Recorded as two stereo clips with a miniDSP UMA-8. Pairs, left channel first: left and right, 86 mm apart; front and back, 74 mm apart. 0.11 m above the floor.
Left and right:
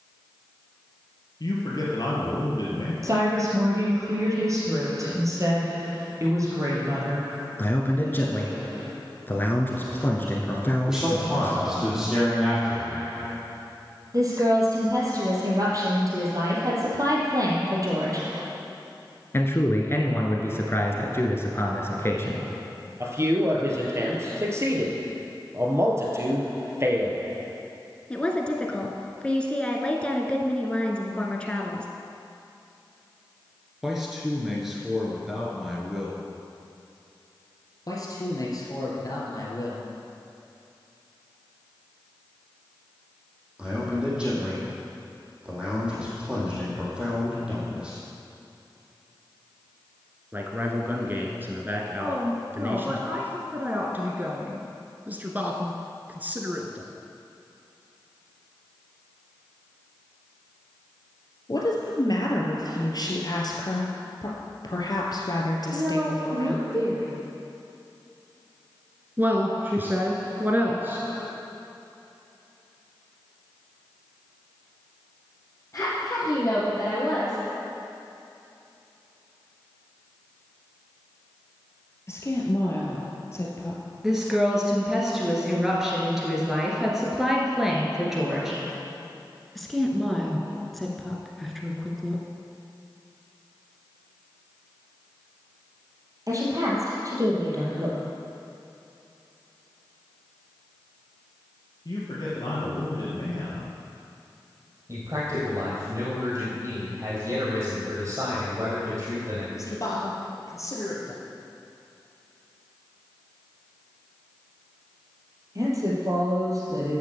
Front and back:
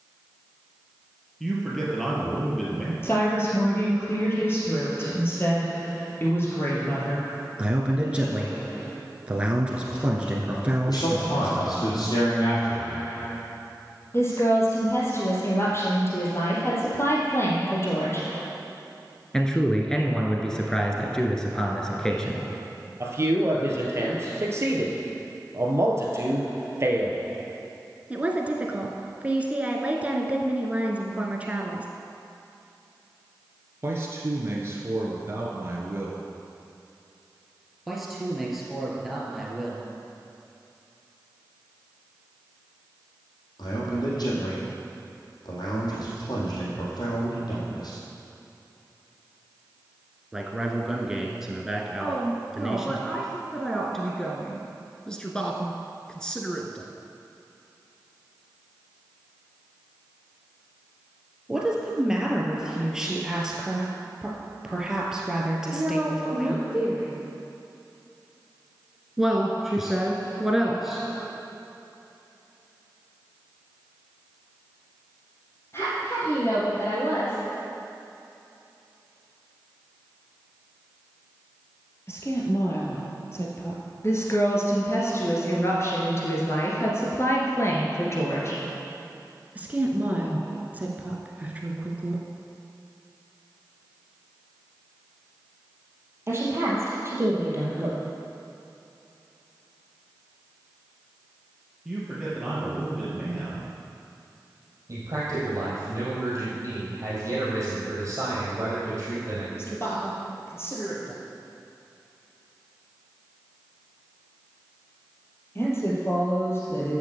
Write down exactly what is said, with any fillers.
Cyrus Morgan cleared his throat and said, "It was great, Mother." I opened it gently. The lounge was plunged in profound... For some time I stood staring after him. This girl's tempestuous irruption into his life had supplied flame for George. And truly, anyone would be surprised at Judas upon this occasion. A few of his attempts succeeded. A multitude failed. It wasn't difficult, for you see I had laid down a good many lines in former travels. Twice two makes four without my will. Twice two makes four without my will. I opened it gently. The lounge was plunged in profound darkness. Like rival gun games in a back alley. Um, the yes, nation... I, I think that I ought to be going. Mister Barton, consider it done. What is the matter with you? She asked, per, per, perhaps rather disdainfully. Your theory. Well, she said, what else? How, how do you know but that I was? A scant mile, said Puck. This girl's tempestuous irruption into his life had supplied flame for George. A scant mile, said Puck after a quick look. And she passed, she gave me a dark look. You forget that I'm a wounded man. In practical life, no urgent need has yet arisen for deciding whether to treat the next. Mister Barton, consider it done. Hence it follows that it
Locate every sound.
1.4 s a man speaking: 85° left, 3 m
3.0 s a woman speaking: 50° right, 3 m
7.6 s a man speaking: 125° left, 1.4 m
10.9 s a man speaking: 5° right, 4 m
14.1 s a woman speaking: 50° right, 3 m
19.3 s a man speaking: 75° left, 1.3 m
23.0 s a man speaking: 140° right, 1.9 m
28.1 s a woman speaking: 145° left, 1.1 m
33.8 s a man speaking: 170° right, 1.7 m
37.9 s a man speaking: 95° left, 2.5 m
43.6 s a man speaking: 15° right, 3.5 m
50.3 s a man speaking: 105° right, 1.4 m
52.0 s a woman speaking: 80° right, 1.3 m
55.1 s a man speaking: 60° right, 1.2 m
61.5 s a woman speaking: 100° left, 1.8 m
65.7 s a woman speaking: 115° right, 3 m
69.2 s a woman speaking: 100° right, 1.1 m
75.7 s a woman speaking: 40° left, 3 m
82.1 s a woman speaking: 40° left, 1.9 m
84.0 s a woman speaking: 10° right, 2 m
89.5 s a woman speaking: straight behind, 1.3 m
96.3 s a woman speaking: 130° right, 2.5 m
101.8 s a man speaking: 95° left, 2.5 m
104.9 s a man speaking: 140° right, 3.5 m
109.5 s a man speaking: 50° left, 2.5 m
115.5 s a man speaking: 50° right, 2.5 m